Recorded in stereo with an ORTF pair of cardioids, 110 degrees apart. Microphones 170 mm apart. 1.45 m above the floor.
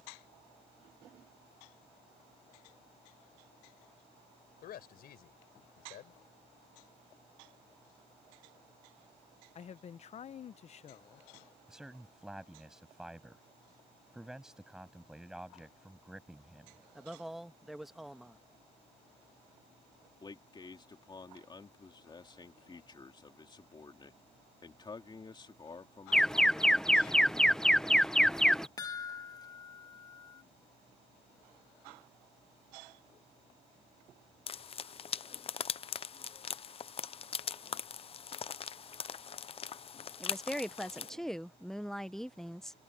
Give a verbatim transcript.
The rest is easy, he said. I have been trying to show a certain flabbiness of fiber prevents the contemplated object from gripping him. Above all, there was Alma. Blake gazed upon the unpossessing features of his subordinate and, tugging a cigar from It was very pleasant, too, moonlight evenings.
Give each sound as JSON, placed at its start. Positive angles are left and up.
{"t": 4.6, "sound": "a man speaking", "azimuth_deg": 65}
{"t": 9.6, "sound": "a man speaking", "azimuth_deg": 45}
{"t": 11.7, "sound": "a man speaking", "azimuth_deg": -5}
{"t": 16.9, "sound": "a man speaking", "azimuth_deg": 0}
{"t": 20.2, "sound": "a man speaking", "azimuth_deg": 25}
{"t": 26.1, "sound": "an alarm", "azimuth_deg": 5}
{"t": 28.8, "sound": "a chime", "azimuth_deg": 25}
{"t": 34.5, "sound": "frying", "azimuth_deg": 35}
{"t": 40.2, "sound": "a woman speaking", "azimuth_deg": 5}